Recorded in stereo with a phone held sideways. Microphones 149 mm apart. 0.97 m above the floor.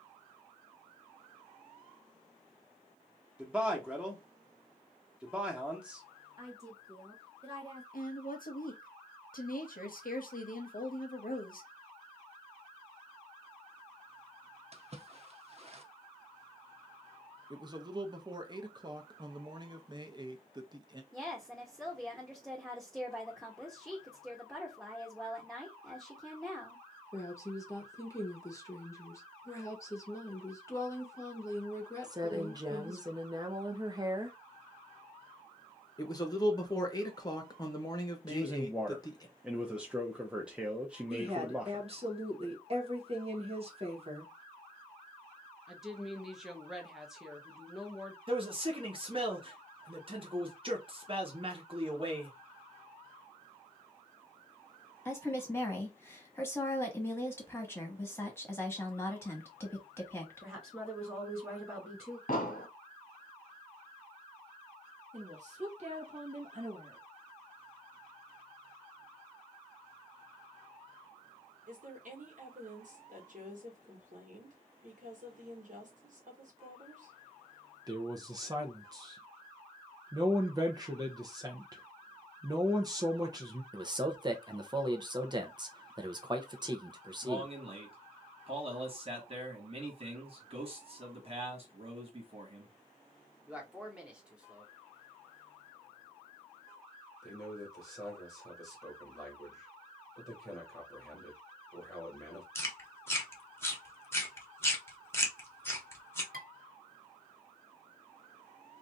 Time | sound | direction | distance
3.4 | a man speaking | 5° right (ahead or behind) | 1.1 m
6.4 | a woman speaking | 25° right (ahead or behind) | 0.9 m
7.9 | a woman speaking | 65° left (ahead or behind) | 0.9 m
14.7 | a splash | 45° right (ahead or behind) | 0.7 m
17.5 | a man speaking | 30° right (ahead or behind) | 0.6 m
21.1 | a woman speaking | 5° right (ahead or behind) | 1.1 m
27.1 | a woman speaking | 20° left (ahead or behind) | 0.9 m
32.0 | a woman speaking | 25° right (ahead or behind) | 0.7 m
36.0 | a man speaking | 25° left (ahead or behind) | 0.9 m
38.3 | a man speaking | 10° right (ahead or behind) | 0.5 m
41.1 | a woman speaking | 40° right (ahead or behind) | 1.2 m
45.7 | a woman speaking | 5° right (ahead or behind) | 0.9 m
48.3 | a man speaking | 35° right (ahead or behind) | 1.1 m
55.0 | a woman speaking | 15° left (ahead or behind) | 1.2 m
60.4 | a woman speaking | 10° right (ahead or behind) | 1.5 m
62.3 | an explosion | 65° left (ahead or behind) | 1.4 m
65.1 | a woman speaking | 55° right (ahead or behind) | 1.4 m
71.7 | a woman speaking | 60° right (ahead or behind) | 1.4 m
77.9 | a man speaking | 25° right (ahead or behind) | 0.5 m
83.7 | a man speaking | 30° right (ahead or behind) | 0.6 m
87.2 | a man speaking | 40° right (ahead or behind) | 1.4 m
93.5 | a man speaking | 5° right (ahead or behind) | 1.2 m
97.2 | a man speaking | centre (ahead or behind) | 1.3 m
102.5 | chewing | 15° left (ahead or behind) | 0.8 m
106.3 | dishes clattering | 85° right | 1.6 m